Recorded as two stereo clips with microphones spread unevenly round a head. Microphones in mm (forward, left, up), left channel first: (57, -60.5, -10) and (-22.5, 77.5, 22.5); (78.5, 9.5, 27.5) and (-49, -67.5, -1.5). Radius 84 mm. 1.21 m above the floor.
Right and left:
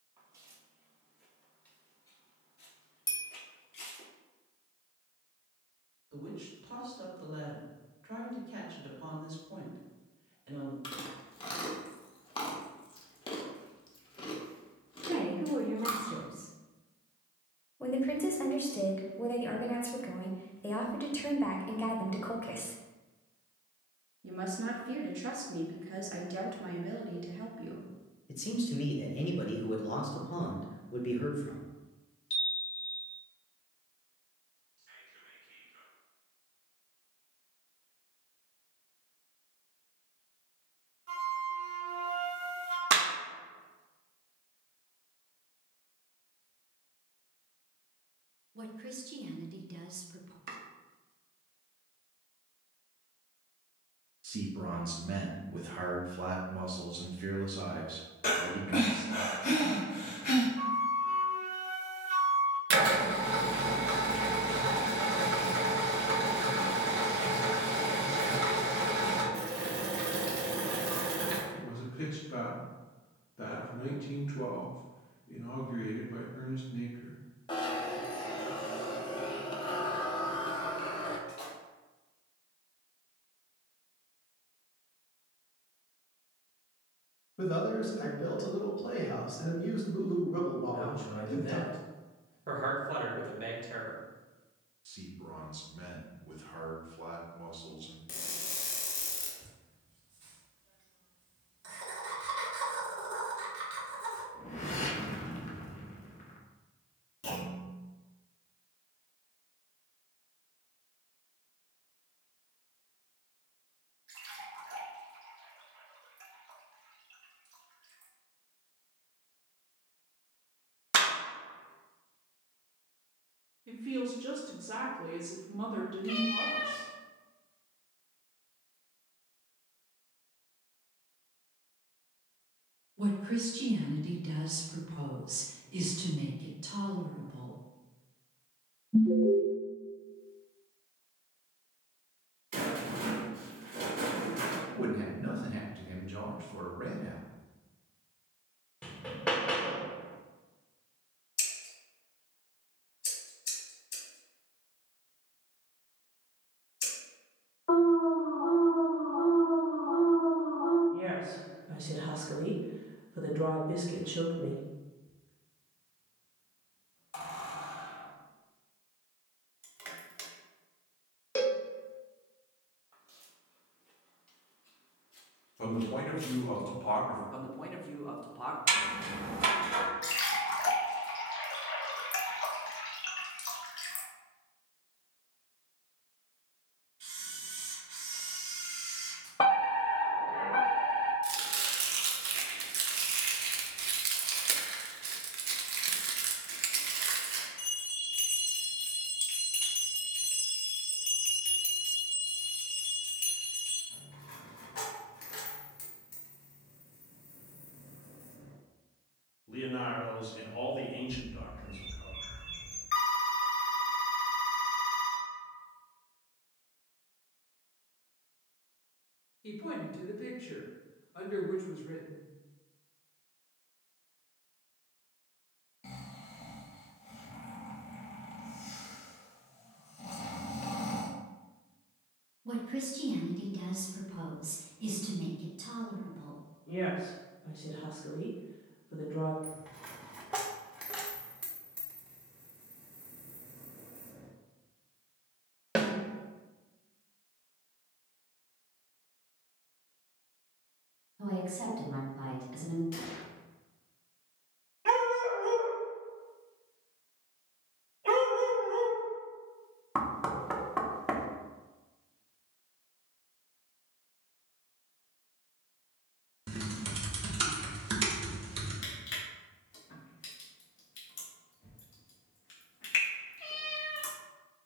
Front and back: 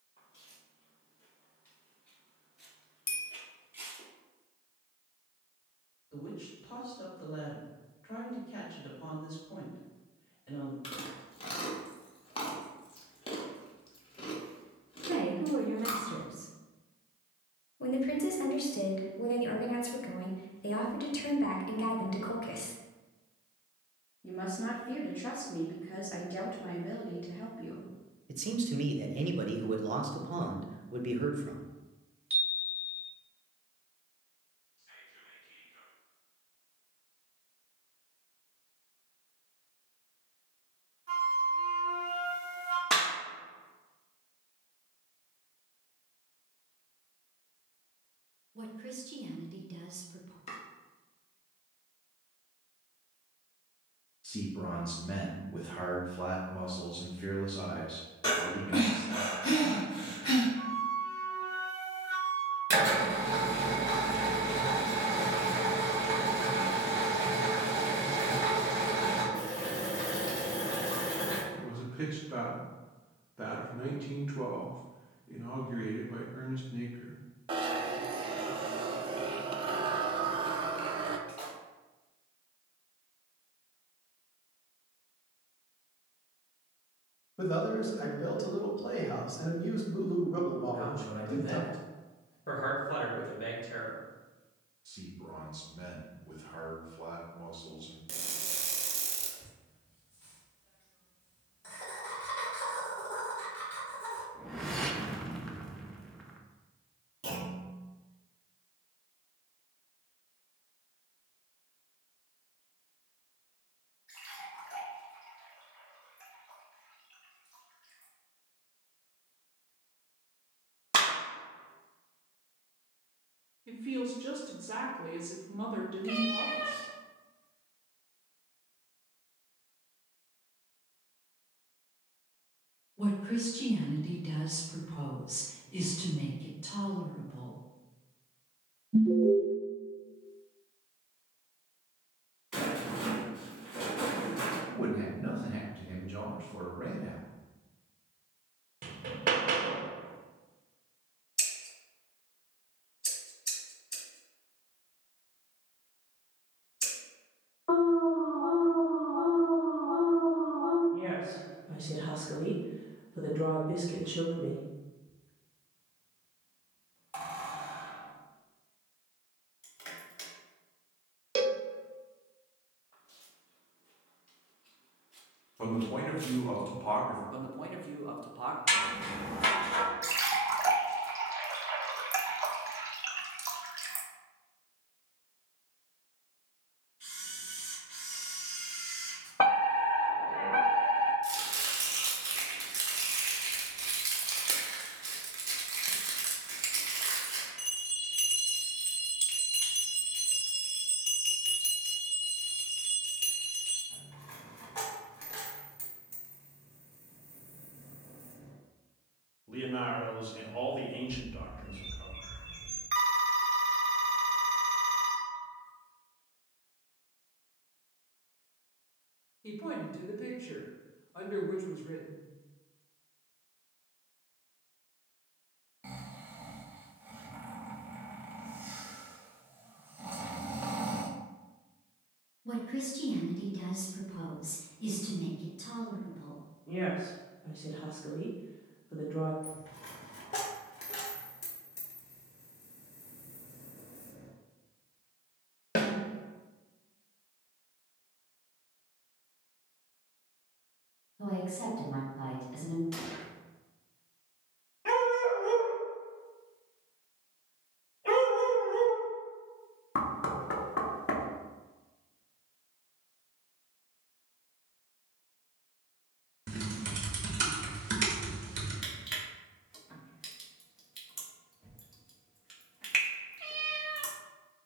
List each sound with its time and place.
0.2 s footsteps: 75° left, 1.8 m; by 4.1 s 70° right, 1.8 m
3.1 s a bell: 5° left, 0.7 m
6.1 s a woman speaking: 100° left, 1.9 m
10.8 s chewing: straight ahead, 0.8 m
15.1 s a woman speaking: 175° right, 0.6 m
17.8 s a woman speaking: 10° left, 0.9 m
24.2 s a woman speaking: 115° left, 0.8 m
28.3 s a man speaking: 110° right, 0.7 m
32.3 s a chime: 65° right, 1.1 m
34.8 s whispering: 85° left, 2 m
41.1 s a flute: 155° left, 1.1 m
42.9 s a clap: 115° left, 0.9 m
48.5 s a woman speaking: 160° left, 0.6 m
50.5 s chopping: 85° left, 0.9 m
54.2 s a man speaking: 130° left, 0.6 m
58.2 s breathing: 25° right, 1.4 m
60.6 s a flute: 95° left, 0.6 m
62.7 s a drill: 140° left, 1.2 m
69.3 s boiling: 105° left, 0.9 m
71.5 s a man speaking: 75° right, 0.9 m
77.5 s a zipper: 105° right, 0.5 m
81.3 s a splash: 50° right, 1.6 m
87.4 s a man speaking: 40° right, 1.6 m
90.7 s a man speaking: 35° right, 1.6 m
92.5 s a man speaking: 80° left, 1.1 m
94.8 s a man speaking: 145° left, 0.8 m
98.1 s crushing: 100° right, 0.7 m
99.4 s laughter: 115° left, 1.6 m
104.3 s a whoosh: 65° right, 0.7 m
107.2 s a clunk: 85° right, 2 m
114.1 s a splash: 110° left, 1.6 m
120.9 s a clap: 145° left, 1.2 m
123.7 s a woman speaking: 175° left, 0.6 m
126.0 s a cat meowing: 70° right, 1.0 m
133.0 s a woman speaking: 110° left, 1.8 m
138.9 s an alarm: 130° right, 0.9 m
142.5 s a rattle: 115° left, 1.8 m
144.7 s a man speaking: 135° left, 1.3 m
148.8 s hammering: 140° right, 0.6 m
151.4 s scissors: 45° right, 1.8 m
157.7 s an alarm: 25° right, 1.1 m
160.9 s a woman speaking: 145° left, 1.2 m
165.1 s a squeak: 45° right, 1.3 m
169.6 s crushing: 70° left, 1.2 m
171.3 s a cowbell: 125° right, 0.6 m
172.9 s footsteps: 75° left, 1.6 m; by 176.6 s 70° right, 1.6 m
175.6 s a man speaking: 50° right, 1.5 m
177.3 s a man speaking: 135° right, 0.6 m
178.7 s scissors: 110° left, 1.7 m
180.0 s a splash: 75° right, 0.8 m
187.0 s a camera shutter: 130° left, 1.7 m
189.4 s a fire alarm: 40° right, 1.9 m
191.2 s chopping: 155° left, 0.7 m
197.6 s a bell: 35° right, 1.1 m
203.9 s a dropped coin: 35° right, 2.0 m
209.5 s a man speaking: 70° right, 1.6 m
211.1 s a bird: 120° left, 1.9 m
212.9 s a phone ringing: 105° right, 0.6 m
219.4 s a woman speaking: 40° right, 1.3 m
225.8 s snoring: 80° right, 0.6 m
232.4 s a woman speaking: 75° left, 1.4 m
236.7 s a woman speaking: 45° right, 1.1 m
239.4 s a dropped coin: 50° left, 0.8 m
245.8 s a snare drum: 45° left, 0.9 m
251.2 s a woman speaking: 90° left, 1.9 m
252.9 s a gunshot: 60° right, 0.7 m
254.8 s a dog barking: 90° left, 1.7 m
259.9 s knocking: 35° left, 0.6 m
266.5 s typing on a keyboard: 165° left, 0.8 m
268.8 s crushing: 60° right, 1.4 m
273.4 s a cat meowing: 90° right, 0.9 m